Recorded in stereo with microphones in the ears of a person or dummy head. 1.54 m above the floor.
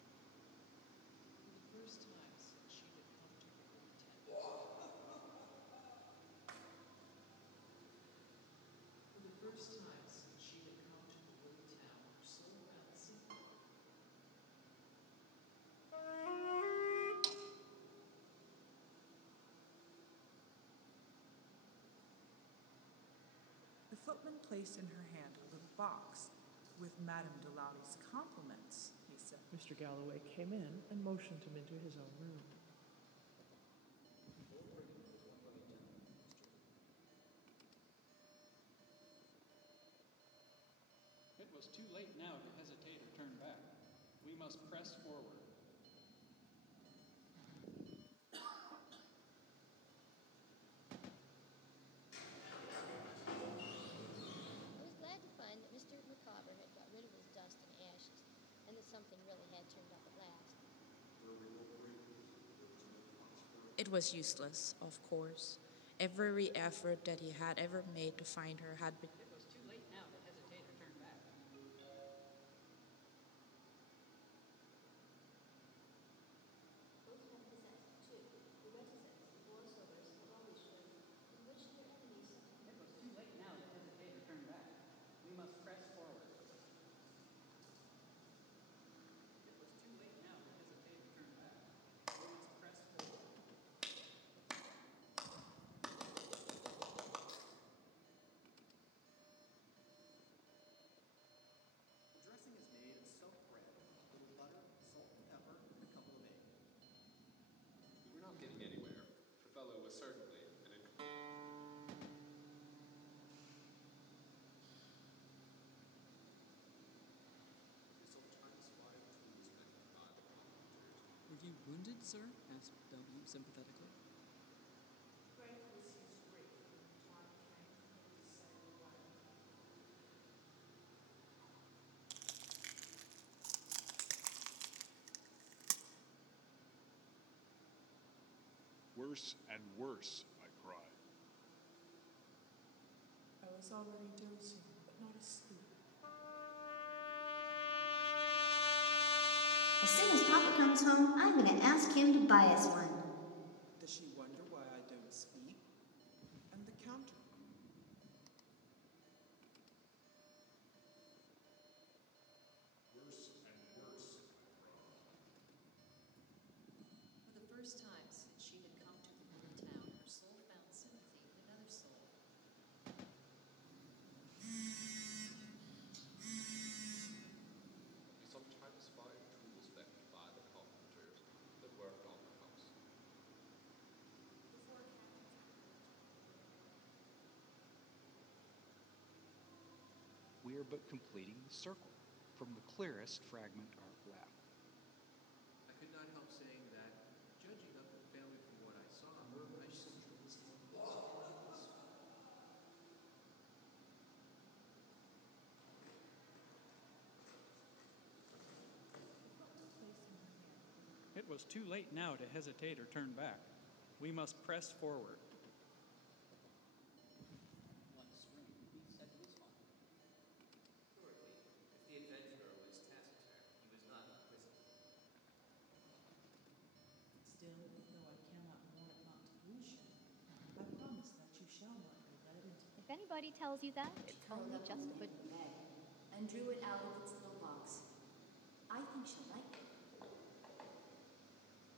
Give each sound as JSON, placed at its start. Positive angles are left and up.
{"t": 1.4, "sound": "a woman speaking", "side_deg": 45, "distance_m": 3.0}
{"t": 4.3, "sound": "laughter", "side_deg": 50, "distance_m": 3.0}
{"t": 6.5, "sound": "a door slam", "side_deg": -75, "distance_m": 3.5}
{"t": 9.1, "sound": "a woman speaking", "side_deg": 80, "distance_m": 4.0}
{"t": 13.3, "sound": "a piano", "side_deg": -50, "distance_m": 5.0}
{"t": 15.9, "sound": "a flute", "side_deg": 45, "distance_m": 1.5}
{"t": 17.2, "sound": "a snare drum", "side_deg": -30, "distance_m": 1.6}
{"t": 23.9, "sound": "a woman speaking", "side_deg": -75, "distance_m": 1.6}
{"t": 29.5, "sound": "a woman speaking", "side_deg": -40, "distance_m": 0.7}
{"t": 34.5, "sound": "a man speaking", "side_deg": 55, "distance_m": 6.0}
{"t": 41.4, "sound": "a man speaking", "side_deg": 35, "distance_m": 3.0}
{"t": 48.3, "sound": "a cough", "side_deg": -30, "distance_m": 1.7}
{"t": 52.1, "sound": "a sliding door", "side_deg": 70, "distance_m": 5.0}
{"t": 54.8, "sound": "a woman speaking", "side_deg": 30, "distance_m": 0.9}
{"t": 61.2, "sound": "a man speaking", "side_deg": 65, "distance_m": 6.0}
{"t": 63.8, "sound": "a woman speaking", "side_deg": 65, "distance_m": 0.5}
{"t": 69.2, "sound": "a man speaking", "side_deg": 5, "distance_m": 4.5}
{"t": 71.3, "sound": "a ringtone", "side_deg": -35, "distance_m": 6.0}
{"t": 77.1, "sound": "a woman speaking", "side_deg": 30, "distance_m": 5.0}
{"t": 82.7, "sound": "a man speaking", "side_deg": -5, "distance_m": 3.5}
{"t": 89.5, "sound": "a man speaking", "side_deg": -50, "distance_m": 3.5}
{"t": 92.1, "sound": "a clap", "side_deg": 0, "distance_m": 3.0}
{"t": 97.3, "sound": "chewing", "side_deg": 25, "distance_m": 4.5}
{"t": 102.1, "sound": "a man speaking", "side_deg": 60, "distance_m": 3.0}
{"t": 108.0, "sound": "a man speaking", "side_deg": 5, "distance_m": 3.5}
{"t": 111.0, "sound": "a guitar", "side_deg": -30, "distance_m": 1.1}
{"t": 117.9, "sound": "a man speaking", "side_deg": 85, "distance_m": 4.5}
{"t": 121.3, "sound": "a man speaking", "side_deg": 60, "distance_m": 0.8}
{"t": 125.4, "sound": "a woman speaking", "side_deg": 0, "distance_m": 7.5}
{"t": 132.1, "sound": "crushing", "side_deg": -70, "distance_m": 1.1}
{"t": 138.9, "sound": "a man speaking", "side_deg": -5, "distance_m": 0.5}
{"t": 143.4, "sound": "a woman speaking", "side_deg": -40, "distance_m": 2.0}
{"t": 146.0, "sound": "a trumpet", "side_deg": 35, "distance_m": 1.2}
{"t": 149.8, "sound": "a woman speaking", "side_deg": 85, "distance_m": 3.0}
{"t": 153.8, "sound": "a woman speaking", "side_deg": -75, "distance_m": 2.5}
{"t": 157.3, "sound": "knocking", "side_deg": 20, "distance_m": 6.5}
{"t": 162.9, "sound": "a man speaking", "side_deg": 75, "distance_m": 6.5}
{"t": 167.3, "sound": "a woman speaking", "side_deg": -85, "distance_m": 3.5}
{"t": 173.7, "sound": "a phone buzzing", "side_deg": -75, "distance_m": 5.0}
{"t": 178.1, "sound": "a man speaking", "side_deg": -5, "distance_m": 4.5}
{"t": 184.5, "sound": "a woman speaking", "side_deg": -85, "distance_m": 4.5}
{"t": 190.4, "sound": "a man speaking", "side_deg": 0, "distance_m": 0.6}
{"t": 195.7, "sound": "a man speaking", "side_deg": 80, "distance_m": 2.5}
{"t": 199.1, "sound": "a man speaking", "side_deg": 20, "distance_m": 6.0}
{"t": 200.7, "sound": "laughter", "side_deg": 75, "distance_m": 4.0}
{"t": 205.6, "sound": "footsteps", "side_deg": 45, "distance_m": 4.5}
{"t": 209.2, "sound": "a woman speaking", "side_deg": -80, "distance_m": 2.0}
{"t": 211.2, "sound": "a man speaking", "side_deg": 40, "distance_m": 0.6}
{"t": 217.9, "sound": "a man speaking", "side_deg": 15, "distance_m": 3.0}
{"t": 221.0, "sound": "a man speaking", "side_deg": -85, "distance_m": 6.5}
{"t": 227.2, "sound": "a woman speaking", "side_deg": -50, "distance_m": 2.0}
{"t": 232.8, "sound": "a woman speaking", "side_deg": -15, "distance_m": 0.5}
{"t": 234.1, "sound": "a woman speaking", "side_deg": -55, "distance_m": 3.5}
{"t": 239.5, "sound": "a toilet flushing", "side_deg": 5, "distance_m": 6.5}